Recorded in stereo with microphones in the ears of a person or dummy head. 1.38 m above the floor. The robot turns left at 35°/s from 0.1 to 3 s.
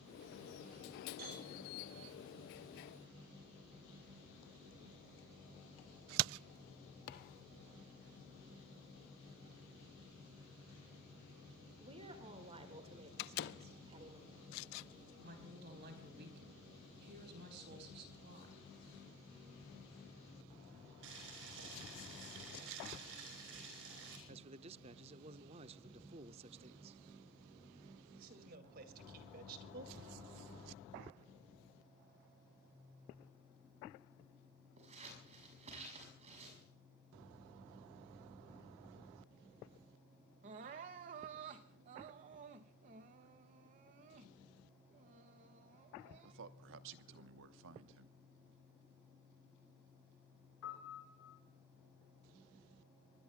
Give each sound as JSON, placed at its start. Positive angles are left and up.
{"t": 1.2, "sound": "a cowbell", "side_deg": -50, "distance_m": 8.5}
{"t": 7.1, "sound": "a thud", "side_deg": 50, "distance_m": 1.2}
{"t": 11.8, "sound": "a woman speaking", "side_deg": -30, "distance_m": 1.9}
{"t": 13.2, "sound": "a door slam", "side_deg": 55, "distance_m": 0.7}
{"t": 15.2, "sound": "a woman speaking", "side_deg": -55, "distance_m": 3.5}
{"t": 21.0, "sound": "boiling", "side_deg": -65, "distance_m": 5.5}
{"t": 24.3, "sound": "a man speaking", "side_deg": -30, "distance_m": 0.5}
{"t": 28.1, "sound": "a woman speaking", "side_deg": -55, "distance_m": 2.5}
{"t": 34.8, "sound": "scissors", "side_deg": -40, "distance_m": 7.0}
{"t": 40.4, "sound": "crying", "side_deg": -30, "distance_m": 0.6}
{"t": 46.2, "sound": "a man speaking", "side_deg": -70, "distance_m": 1.0}
{"t": 50.6, "sound": "a piano", "side_deg": 85, "distance_m": 5.0}